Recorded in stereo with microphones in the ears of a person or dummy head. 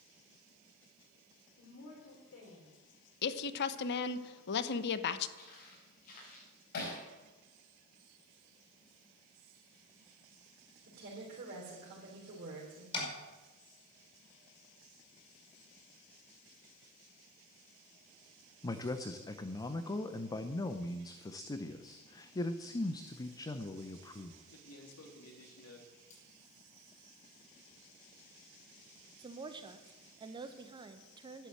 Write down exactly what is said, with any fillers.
If you trust a man, let him be a bachelor. A tender caress accompanied the words. My dress is economical and by no means fastidious, yet it seems to be generally approved. Some more shots, and those behind turned and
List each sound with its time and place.
1.6 s a woman speaking: 70° left (ahead or behind), 3.5 m
3.2 s a woman speaking: 65° left (ahead or behind), 0.9 m
5.4 s footsteps: 55° left (ahead or behind), 7 m; by 6.6 s 40° left (ahead or behind), 6.5 m
6.7 s hammering: 55° left (ahead or behind), 4 m
10.9 s a woman speaking: 50° right (ahead or behind), 3.5 m
12.9 s tapping: 30° left (ahead or behind), 5 m
18.6 s a man speaking: 20° left (ahead or behind), 0.6 m
24.5 s a man speaking: 85° left, 3 m
26.1 s cutlery clinking: 40° left (ahead or behind), 7 m
29.2 s a woman speaking: 25° right (ahead or behind), 1.1 m